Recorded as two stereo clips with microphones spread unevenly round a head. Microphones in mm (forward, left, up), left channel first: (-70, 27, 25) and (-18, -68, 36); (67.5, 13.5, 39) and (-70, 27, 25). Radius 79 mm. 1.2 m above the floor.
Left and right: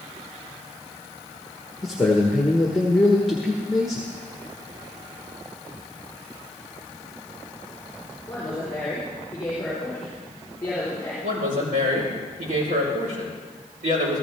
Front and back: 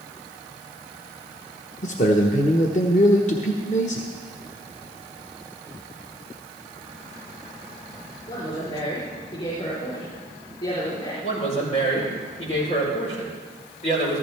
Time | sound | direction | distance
1.8 | a man speaking | 30° left | 1.3 m
8.3 | a woman speaking | 45° left | 4 m
11.2 | a woman speaking | 55° right | 4.5 m